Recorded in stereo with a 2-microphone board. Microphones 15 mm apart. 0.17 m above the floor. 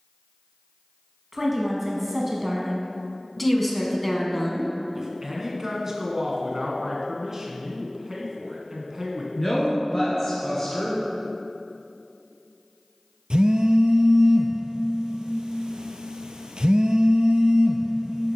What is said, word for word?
Twenty months and such a darling. Do you assert that there are none? If any guns go off without my permission, you will pay for it, and pay with no buts, Buster.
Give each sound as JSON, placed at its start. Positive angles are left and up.
{"t": 1.3, "sound": "a woman speaking", "side_deg": -15, "distance_m": 1.1}
{"t": 3.4, "sound": "a woman speaking", "side_deg": 10, "distance_m": 1.3}
{"t": 5.0, "sound": "a man speaking", "side_deg": -30, "distance_m": 1.9}
{"t": 9.3, "sound": "a woman speaking", "side_deg": 40, "distance_m": 1.9}
{"t": 13.3, "sound": "a phone buzzing", "side_deg": -75, "distance_m": 0.7}